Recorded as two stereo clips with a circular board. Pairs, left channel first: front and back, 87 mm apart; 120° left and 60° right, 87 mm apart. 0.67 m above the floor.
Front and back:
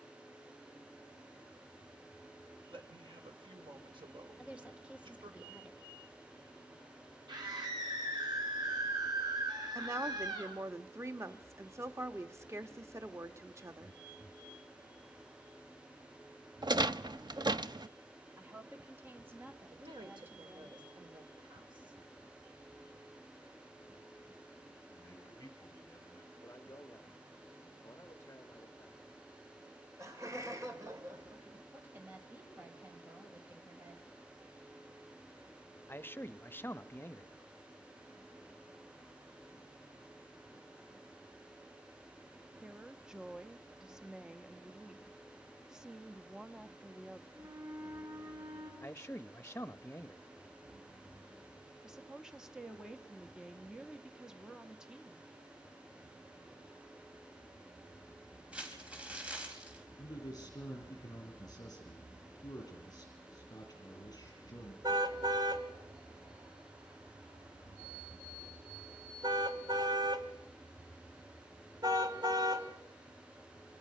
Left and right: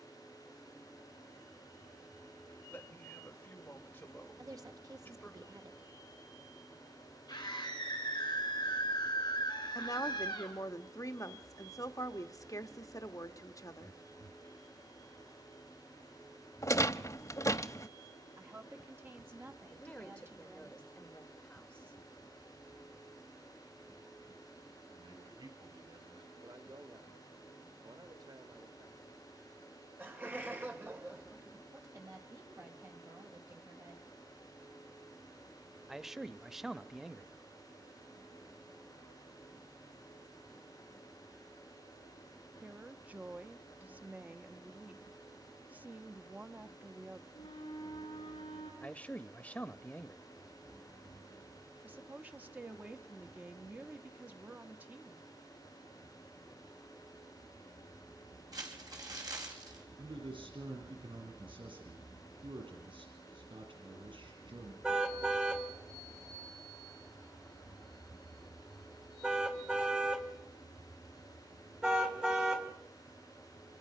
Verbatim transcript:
Let me have a few moments alone. Other such cases will be added. And now I've been here more than three months, and so far we have scarcely said a word to each other. I hope it contains nothing Mary to add took to your notice and left the house. Well, I go now. When I return, I will come. What can that be? Cried Pandora, lifting her head. I assure you, I shall not be angry. Terror, joy, dismay, and relief seemed one after the other. I assure you, I shall not be angry. I suppose she'll stay away from the game merely because we're on a team. Under this stern economic necessity, Puritans, Scotch-Irish, German...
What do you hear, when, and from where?
2.7 s a man speaking: 170° right, 3.5 m
4.4 s a woman speaking: 105° right, 1.7 m
7.3 s a scream: 155° left, 3 m
9.8 s a woman speaking: 140° left, 1.1 m
16.6 s a rattle: 165° left, 0.7 m
18.4 s a woman speaking: 120° right, 1.8 m
19.7 s a woman speaking: 165° right, 3 m
24.9 s a man speaking: 60° right, 5 m
26.4 s a man speaking: 45° right, 1.2 m
29.6 s laughter: 130° right, 2.5 m
31.7 s a woman speaking: 115° right, 4 m
35.9 s a man speaking: 20° left, 0.7 m
42.6 s a woman speaking: 110° right, 0.6 m
47.3 s a flute: 135° left, 4.5 m
48.8 s a man speaking: 55° left, 0.6 m
51.8 s a woman speaking: 105° right, 1.0 m
58.5 s crumpling: 105° right, 4.5 m
60.0 s a man speaking: 45° right, 5 m
64.8 s a car horn: 140° right, 2 m
71.8 s a car horn: 145° right, 2 m